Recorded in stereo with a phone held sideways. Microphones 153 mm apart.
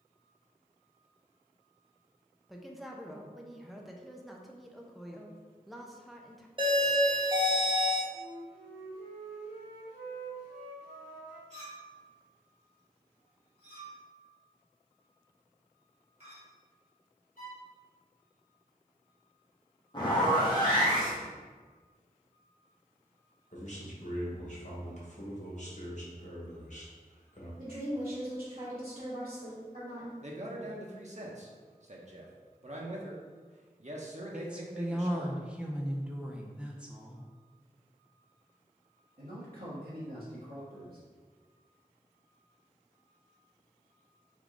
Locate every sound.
2.5 s a woman speaking: centre (ahead or behind), 0.6 m
6.6 s a doorbell: 35° right (ahead or behind), 0.8 m
8.1 s a flute: 85° right, 1.6 m
11.5 s a clink: 45° right (ahead or behind), 1.6 m
17.4 s a violin: 60° left (ahead or behind), 1.1 m
19.9 s a zipper: 30° left (ahead or behind), 1.4 m
23.5 s a man speaking: 55° left (ahead or behind), 1.4 m
27.6 s a woman speaking: 75° right (ahead or behind), 1.9 m
30.2 s a man speaking: 50° right (ahead or behind), 0.6 m
34.3 s a woman speaking: 5° right (ahead or behind), 0.5 m
39.2 s a man speaking: 75° right (ahead or behind), 1.2 m